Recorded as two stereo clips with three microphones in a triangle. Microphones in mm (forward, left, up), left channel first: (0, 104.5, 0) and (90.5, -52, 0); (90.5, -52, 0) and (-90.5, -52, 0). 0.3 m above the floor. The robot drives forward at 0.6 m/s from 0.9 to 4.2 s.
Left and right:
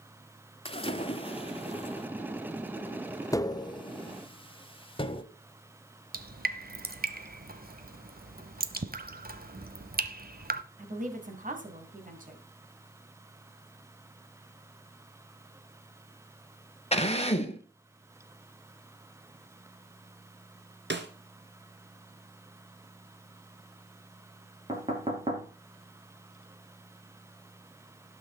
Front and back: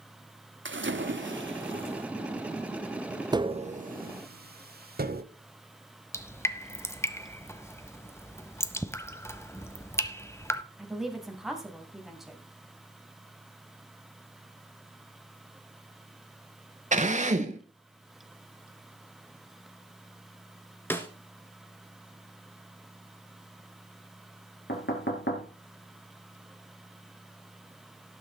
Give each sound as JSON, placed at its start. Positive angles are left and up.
{"t": 0.7, "sound": "a splash", "azimuth_deg": 180, "distance_m": 0.8}
{"t": 3.3, "sound": "tapping", "azimuth_deg": 160, "distance_m": 0.5}
{"t": 6.1, "sound": "dripping", "azimuth_deg": -75, "distance_m": 1.0}
{"t": 10.8, "sound": "a woman speaking", "azimuth_deg": -90, "distance_m": 2.5}
{"t": 16.9, "sound": "a drill", "azimuth_deg": 160, "distance_m": 1.3}
{"t": 20.9, "sound": "a snare drum", "azimuth_deg": -80, "distance_m": 1.6}
{"t": 24.7, "sound": "knocking", "azimuth_deg": 0, "distance_m": 3.5}